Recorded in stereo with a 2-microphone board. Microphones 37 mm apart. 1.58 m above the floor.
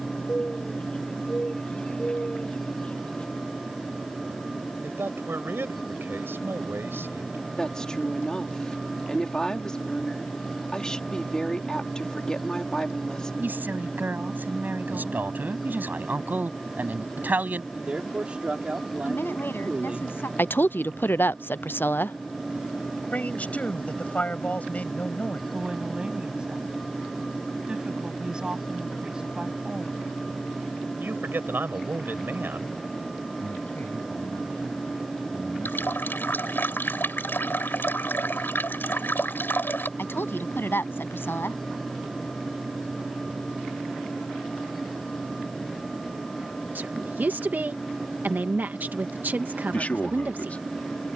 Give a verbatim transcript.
If that were really the case, my ways... That's true enough. And if I was Bernard, I should be very apt to forget my Bible lesson. You silly girl, said Marigold. His daughter, my uncle, and an Italian... Therefore struck out a minute later, I told you to put it up, said Priscilla. Strange, too, that the fireballs made no noise. The way the lady was acting. Difficulties often increased by falling. You forget that I'm a wounded man. I told you to put it up, said Priscilla. It certainly used to be, and they matched with chintz cover for the window seat.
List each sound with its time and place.
0.3 s a bird: 25° left (ahead or behind)
4.8 s a man speaking: 85° right
7.6 s a woman speaking: 20° left (ahead or behind)
13.4 s a woman speaking: 60° right (ahead or behind)
14.9 s a man speaking: 55° right (ahead or behind)
17.7 s a man speaking: 30° right (ahead or behind)
19.1 s a woman speaking: 75° left (ahead or behind)
20.4 s a woman speaking: 65° left (ahead or behind)
23.1 s a man speaking: 40° left (ahead or behind)
25.5 s a woman speaking: 25° right (ahead or behind)
31.0 s a man speaking: 65° right (ahead or behind)
33.4 s a man speaking: 55° left (ahead or behind)
35.6 s a running tap: 65° left (ahead or behind)
40.0 s a woman speaking: 75° left (ahead or behind)
46.8 s a woman speaking: 55° right (ahead or behind)
49.7 s a man speaking: 40° left (ahead or behind)